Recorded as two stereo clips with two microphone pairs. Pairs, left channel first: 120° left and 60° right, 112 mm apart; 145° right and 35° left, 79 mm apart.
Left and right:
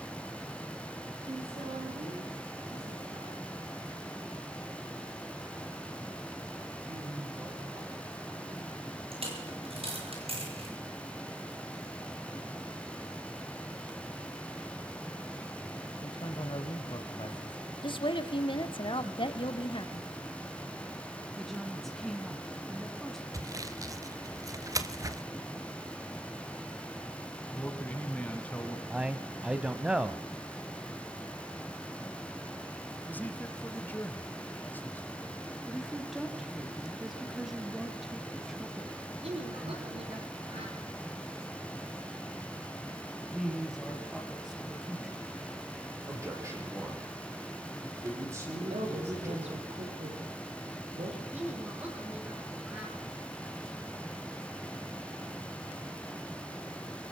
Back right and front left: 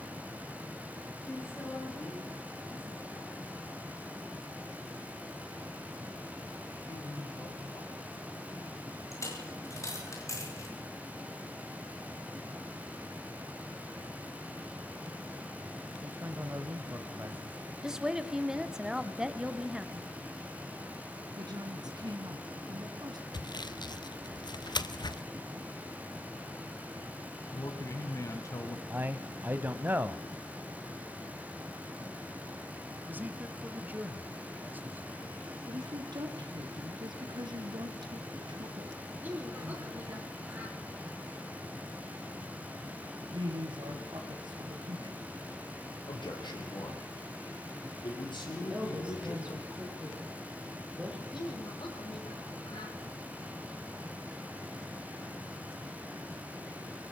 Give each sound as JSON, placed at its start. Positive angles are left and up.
{"t": 1.3, "sound": "a woman speaking", "azimuth_deg": -90, "distance_m": 9.0}
{"t": 6.8, "sound": "a woman speaking", "azimuth_deg": -120, "distance_m": 6.0}
{"t": 9.1, "sound": "a dropped coin", "azimuth_deg": -95, "distance_m": 8.0}
{"t": 16.0, "sound": "a man speaking", "azimuth_deg": 90, "distance_m": 1.4}
{"t": 17.8, "sound": "a woman speaking", "azimuth_deg": 115, "distance_m": 1.4}
{"t": 21.4, "sound": "a woman speaking", "azimuth_deg": 30, "distance_m": 3.0}
{"t": 23.3, "sound": "sawing", "azimuth_deg": -120, "distance_m": 1.0}
{"t": 27.5, "sound": "a man speaking", "azimuth_deg": -170, "distance_m": 1.9}
{"t": 28.9, "sound": "a man speaking", "azimuth_deg": 10, "distance_m": 1.2}
{"t": 33.1, "sound": "a man speaking", "azimuth_deg": 70, "distance_m": 1.3}
{"t": 35.7, "sound": "a woman speaking", "azimuth_deg": 25, "distance_m": 3.5}
{"t": 39.2, "sound": "a woman speaking", "azimuth_deg": -30, "distance_m": 6.0}
{"t": 43.3, "sound": "a woman speaking", "azimuth_deg": 25, "distance_m": 5.0}
{"t": 46.1, "sound": "a man speaking", "azimuth_deg": -125, "distance_m": 7.0}
{"t": 48.5, "sound": "a woman speaking", "azimuth_deg": -40, "distance_m": 7.5}
{"t": 51.3, "sound": "a woman speaking", "azimuth_deg": -140, "distance_m": 10.0}